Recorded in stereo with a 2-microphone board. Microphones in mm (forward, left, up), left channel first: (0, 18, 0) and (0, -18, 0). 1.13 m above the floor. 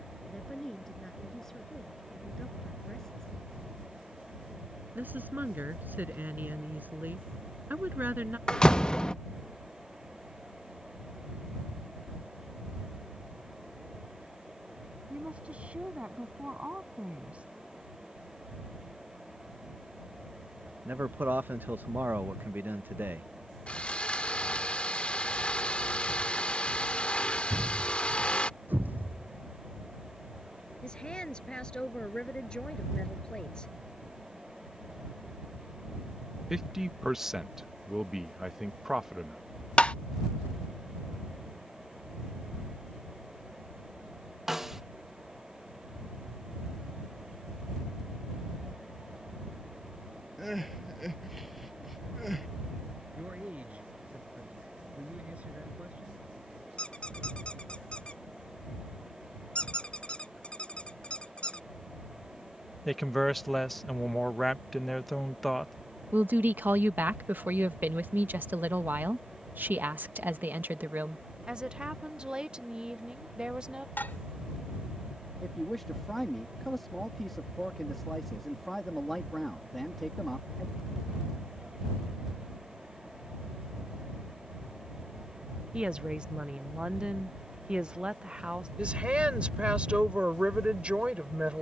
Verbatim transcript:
Eponine did not release her hold and redoubled her caresses. "Missus Munger," said Annie uneasily, "I would rather not..." "You must assure that before all things." Never put off until tomorrow what can be done today. His hands passed over a riveted joint of metal plates. Fifty percent will be, I think, profit enough. Your age, said Frederick. Will you answer that question? They conversed less and were more wrapped in their own thought. "Will duty call you back before you have been with me just a little while?" she asked as they entered the room. As it happened late in the evening, there was no... If you wish to fry me, cut a small piece of pork into slices and fry them a light brown. Then take them up and... He has raised money in London. He has let the house... His hands passed over a riveted joint of metal.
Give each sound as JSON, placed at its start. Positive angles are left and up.
{"t": 0.3, "sound": "a woman speaking", "side_deg": 15}
{"t": 5.0, "sound": "a woman speaking", "side_deg": -60}
{"t": 8.5, "sound": "a door slam", "side_deg": 25}
{"t": 15.1, "sound": "a woman speaking", "side_deg": -35}
{"t": 20.9, "sound": "a man speaking", "side_deg": -70}
{"t": 23.7, "sound": "sawing", "side_deg": 35}
{"t": 27.5, "sound": "a thud", "side_deg": -60}
{"t": 30.8, "sound": "a woman speaking", "side_deg": 25}
{"t": 36.5, "sound": "a man speaking", "side_deg": -15}
{"t": 39.8, "sound": "tapping", "side_deg": 35}
{"t": 44.5, "sound": "a snare drum", "side_deg": -10}
{"t": 50.4, "sound": "crying", "side_deg": -5}
{"t": 53.1, "sound": "a man speaking", "side_deg": -40}
{"t": 56.8, "sound": "a squeak", "side_deg": 30}
{"t": 62.9, "sound": "a man speaking", "side_deg": 5}
{"t": 66.1, "sound": "a woman speaking", "side_deg": -60}
{"t": 71.5, "sound": "a woman speaking", "side_deg": -25}
{"t": 74.0, "sound": "dishes clattering", "side_deg": 70}
{"t": 75.4, "sound": "a man speaking", "side_deg": 5}
{"t": 85.7, "sound": "a woman speaking", "side_deg": -30}
{"t": 88.8, "sound": "a woman speaking", "side_deg": -35}